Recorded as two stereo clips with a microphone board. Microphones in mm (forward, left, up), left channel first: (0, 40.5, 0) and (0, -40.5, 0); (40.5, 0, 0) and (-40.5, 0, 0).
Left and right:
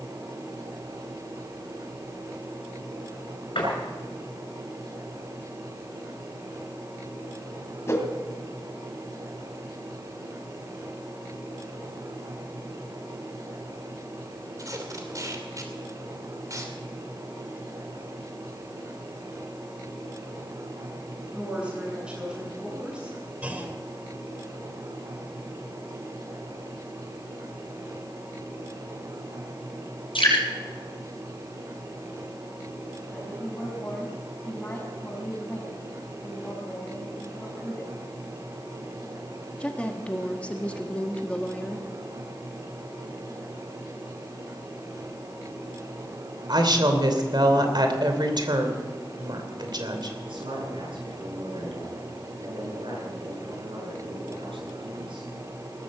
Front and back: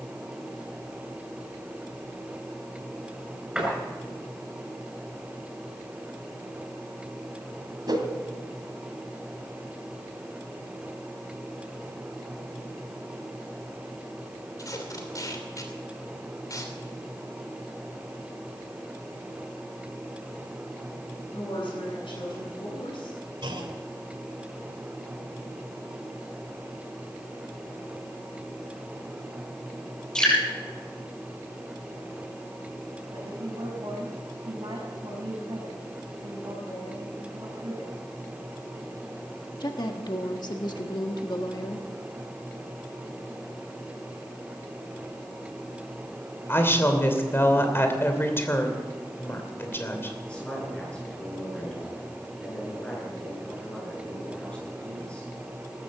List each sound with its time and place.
3.5 s a door slam: 100° left, 6 m
7.9 s a whoosh: 145° left, 2 m
14.6 s tape being pulled: 45° right, 2.5 m
21.3 s a woman speaking: 10° right, 8.5 m
23.4 s a clunk: 165° right, 2 m
30.1 s dripping: 80° left, 6 m
33.1 s a woman speaking: 165° left, 7 m
39.6 s a woman speaking: 15° left, 1.3 m
46.5 s a woman speaking: 60° right, 2.5 m
50.3 s a man speaking: 75° right, 9 m